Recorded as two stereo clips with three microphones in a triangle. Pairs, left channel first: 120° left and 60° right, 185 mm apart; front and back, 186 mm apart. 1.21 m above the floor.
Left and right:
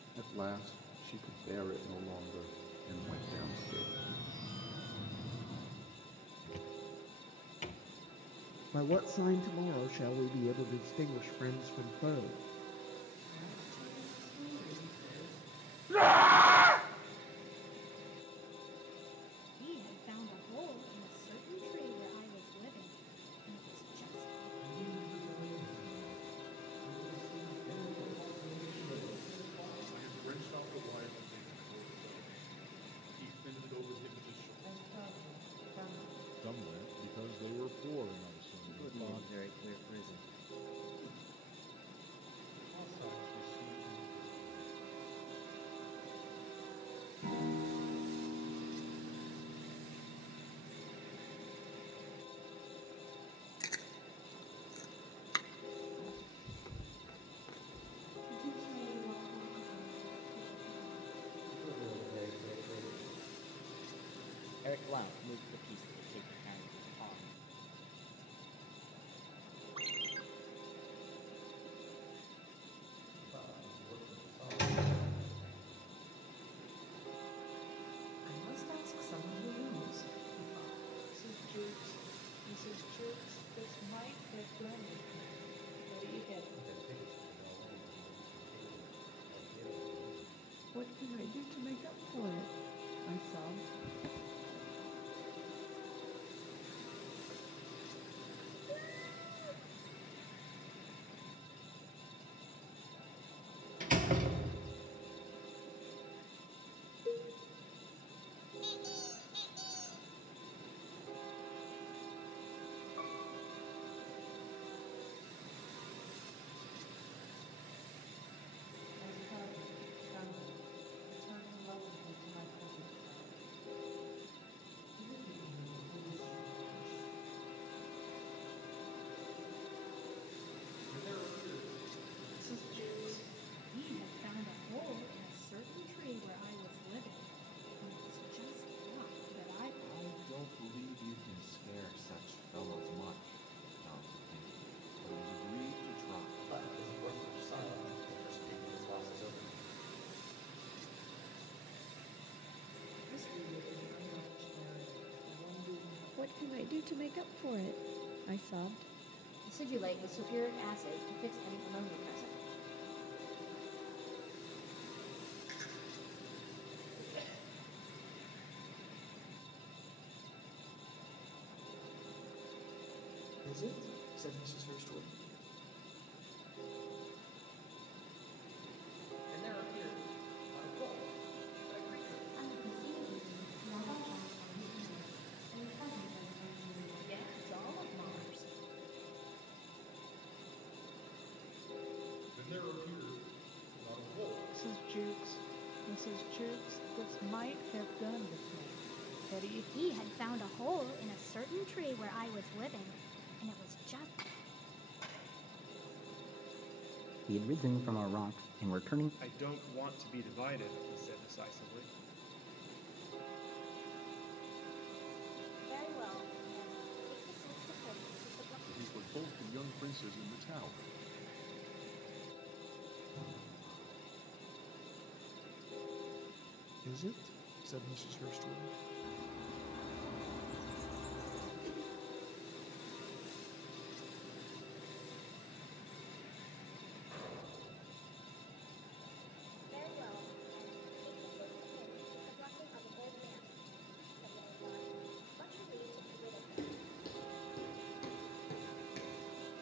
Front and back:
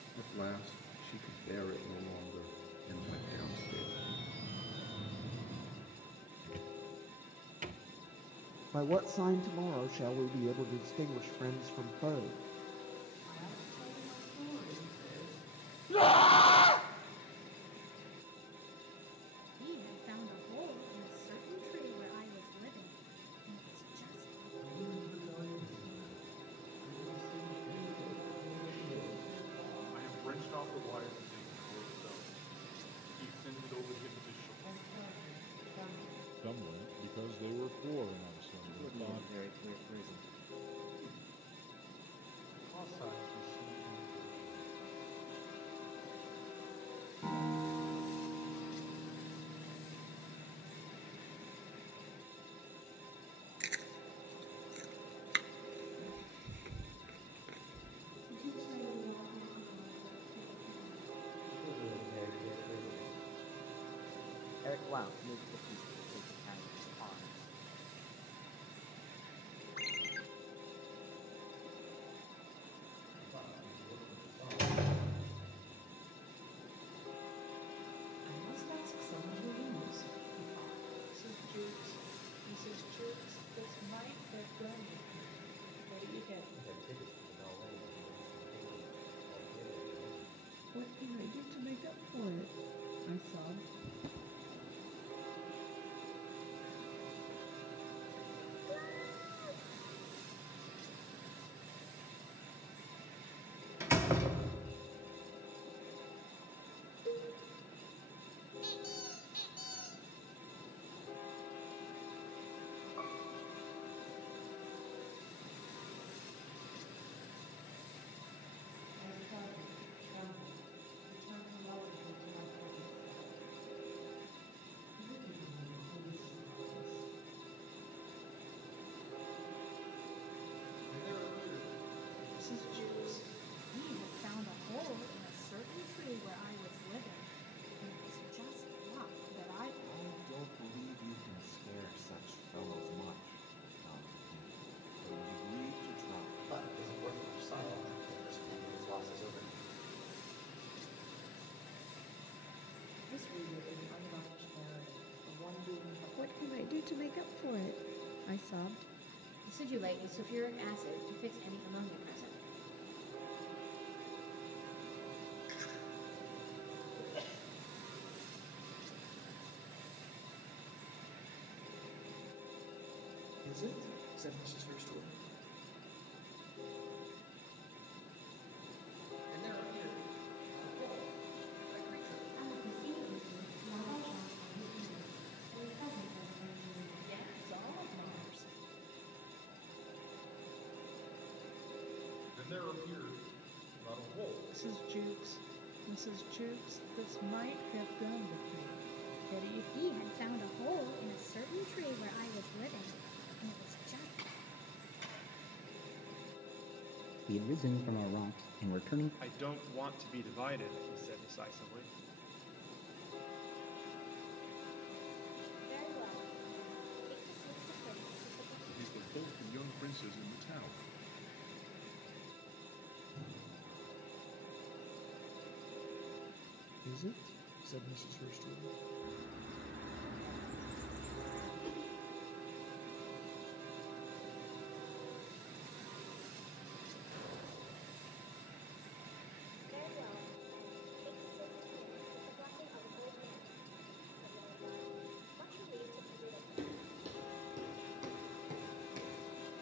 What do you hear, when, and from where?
0.2 s a man speaking: 10° left, 1.1 m
2.8 s a phone ringing: 170° right, 8.5 m
6.4 s a cupboard door: 155° left, 0.5 m
8.7 s a woman speaking: 110° left, 0.6 m
13.3 s a woman speaking: 80° right, 3.5 m
15.9 s a scream: 10° left, 0.6 m
19.6 s a woman speaking: 165° left, 1.0 m
24.6 s a man speaking: 100° right, 6.5 m
27.6 s a man speaking: straight behind, 10 m
29.9 s a man speaking: 85° right, 2.5 m
34.6 s a woman speaking: 125° right, 5.5 m
36.4 s a man speaking: 120° right, 0.5 m
38.6 s a man speaking: 135° left, 0.9 m
41.0 s a whoosh: 140° left, 3 m
42.7 s a man speaking: 70° right, 2 m
47.2 s a guitar: 100° right, 8 m
53.6 s chewing: 175° right, 0.6 m
58.3 s a woman speaking: 150° left, 6.5 m
61.5 s a man speaking: 125° right, 3.5 m
64.6 s a man speaking: 70° left, 0.7 m
69.8 s a ringtone: 5° right, 0.7 m
73.2 s a man speaking: 130° right, 7 m
74.5 s a door slam: 140° left, 3.5 m
78.2 s a woman speaking: 130° right, 4.5 m
81.1 s a woman speaking: 165° left, 3 m
86.5 s a man speaking: 90° right, 4 m
90.7 s a woman speaking: 155° right, 1.2 m
93.8 s footsteps: 170° right, 1.2 m; by 98.5 s 135° right, 7 m
98.7 s a cat meowing: 95° left, 2 m
103.8 s a door slam: 105° right, 1.5 m
107.0 s a cowbell: 95° left, 2.5 m
108.6 s a squeak: 10° right, 1.5 m
113.0 s a piano: 75° right, 1.9 m
119.0 s a woman speaking: 135° right, 6.5 m
125.0 s a woman speaking: 120° right, 7.5 m
130.9 s a man speaking: 170° right, 9 m
132.4 s a woman speaking: 160° right, 6 m
133.7 s a woman speaking: 105° right, 1.9 m
139.8 s a man speaking: 55° left, 1.4 m
146.4 s a man speaking: 115° right, 4.5 m
153.1 s a woman speaking: 80° right, 2 m
156.2 s a woman speaking: 20° right, 0.5 m
159.5 s a woman speaking: 170° right, 2.5 m
165.5 s chewing: 135° right, 6 m
167.0 s a sneeze: 70° right, 2 m
173.4 s a man speaking: 175° right, 3 m
179.3 s a man speaking: 160° right, 5 m
182.4 s a woman speaking: 130° right, 8 m
187.1 s a woman speaking: 160° left, 4.5 m
192.3 s a man speaking: 100° right, 4 m
194.5 s a woman speaking: 160° right, 0.8 m
199.7 s a woman speaking: 35° left, 0.7 m
204.2 s a clap: 165° right, 8 m
207.3 s a man speaking: 20° left, 0.5 m
209.2 s a man speaking: 85° left, 1.3 m
215.6 s a woman speaking: 45° left, 1.5 m
218.7 s a man speaking: 5° left, 1.0 m
223.1 s breathing: 145° right, 4.5 m
226.8 s a man speaking: 30° left, 0.7 m
229.0 s a bird: 175° left, 1.4 m
231.6 s a whoosh: 100° right, 5 m
237.1 s an explosion: 140° right, 4 m
239.7 s a woman speaking: 130° left, 3.5 m
246.6 s footsteps: 140° left, 1.7 m